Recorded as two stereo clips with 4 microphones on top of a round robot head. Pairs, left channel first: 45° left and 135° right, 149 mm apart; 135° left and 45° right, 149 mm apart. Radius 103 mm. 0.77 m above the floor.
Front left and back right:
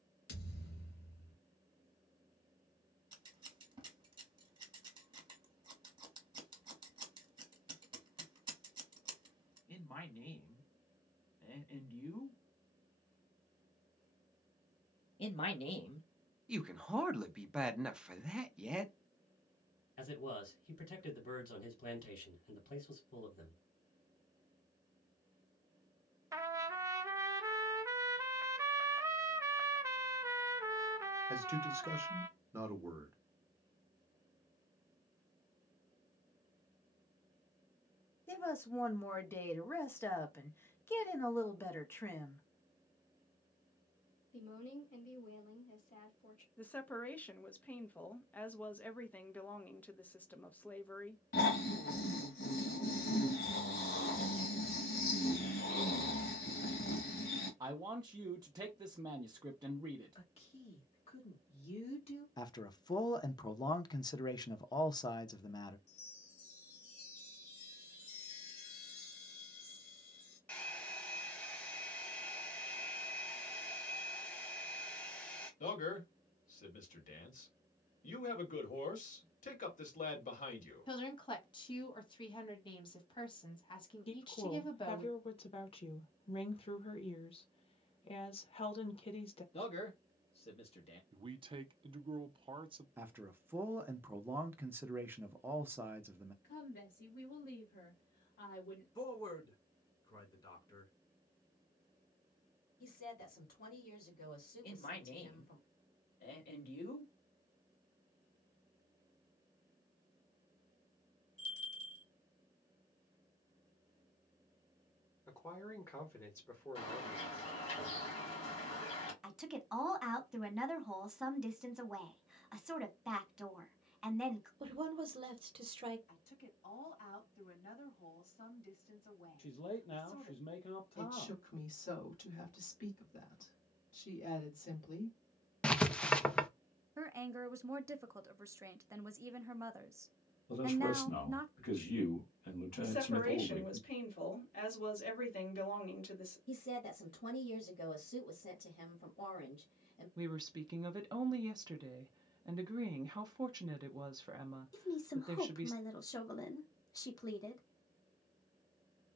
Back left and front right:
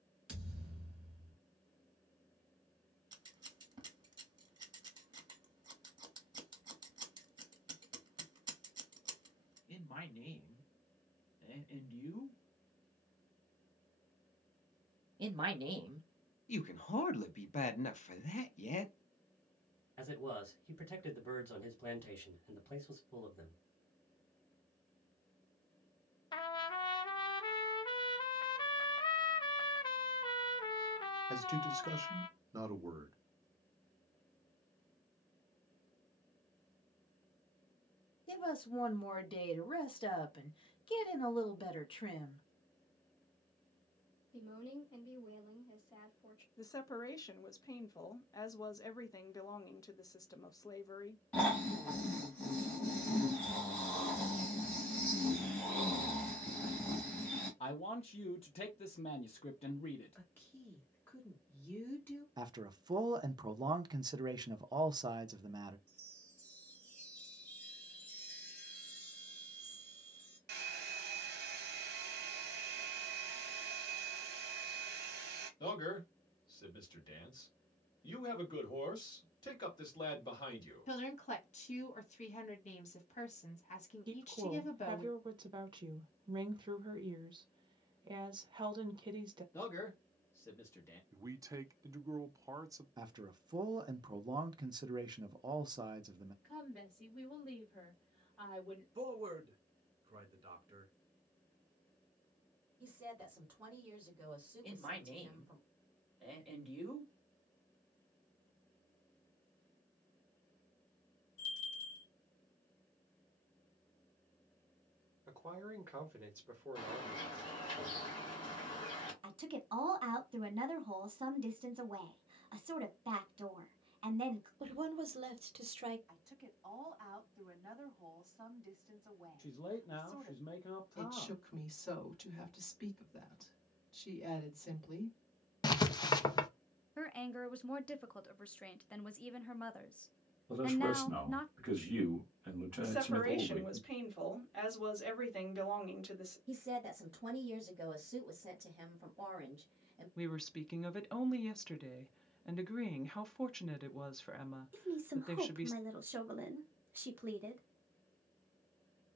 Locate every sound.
0.3 s a thud: 35° left, 1.9 m
3.1 s scissors: 95° right, 1.2 m
9.7 s a man speaking: 120° left, 1.3 m
15.2 s a man speaking: 5° left, 1.0 m
16.5 s a man speaking: 145° left, 0.7 m
20.0 s a man speaking: 60° left, 2.5 m
26.3 s a trumpet: 170° left, 0.6 m
31.3 s a man speaking: 85° right, 0.8 m
38.3 s a woman speaking: 115° left, 0.9 m
44.3 s a woman speaking: 70° left, 1.9 m
46.6 s a woman speaking: 110° left, 0.5 m
51.3 s snoring: 55° left, 0.9 m
57.6 s a man speaking: 170° left, 0.7 m
60.1 s a woman speaking: 65° left, 1.3 m
62.4 s a man speaking: straight ahead, 0.5 m
65.9 s a chime: 60° left, 2.5 m
70.5 s a hair dryer: 35° right, 0.7 m
75.6 s a man speaking: 75° left, 1.6 m
80.9 s a woman speaking: 100° left, 1.2 m
84.1 s a woman speaking: 5° left, 0.7 m
89.5 s a man speaking: 70° left, 1.0 m
91.1 s a man speaking: 105° right, 0.5 m
93.0 s a man speaking: 75° right, 0.5 m
96.4 s a woman speaking: 45° left, 1.6 m
99.0 s a man speaking: 5° left, 1.4 m
102.8 s a woman speaking: 30° left, 2 m
104.6 s a man speaking: 40° left, 1.8 m
111.4 s a bell: 85° left, 1.4 m
115.3 s a man speaking: 10° left, 1.1 m
116.8 s a bird: 80° left, 1.8 m
119.2 s a woman speaking: 50° right, 1.0 m
124.6 s a woman speaking: 90° right, 0.8 m
126.1 s a woman speaking: 40° left, 2.5 m
129.4 s a man speaking: 80° left, 0.6 m
131.0 s a woman speaking: 45° left, 1.6 m
135.6 s writing: 120° left, 0.5 m
137.0 s a woman speaking: 160° right, 0.5 m
140.5 s a man speaking: 30° left, 1.6 m
142.8 s a woman speaking: 40° left, 2 m
146.5 s a woman speaking: 25° left, 1.4 m
150.2 s a woman speaking: 145° right, 0.6 m
154.7 s a woman speaking: 10° left, 0.7 m